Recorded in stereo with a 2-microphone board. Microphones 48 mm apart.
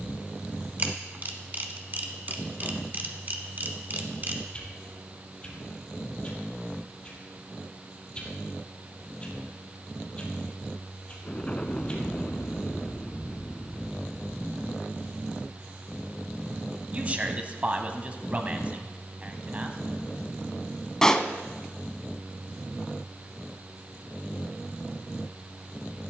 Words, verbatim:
You sure this spy wasn't just romancing? Harrington asked.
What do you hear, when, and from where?
0.8 s a camera shutter: 40° right (ahead or behind), 1.1 m
4.5 s a whoosh: 25° left (ahead or behind), 2.5 m
11.2 s an explosion: 25° left (ahead or behind), 0.8 m
16.9 s a man speaking: 30° right (ahead or behind), 1.2 m
21.0 s a pop: 15° left (ahead or behind), 0.7 m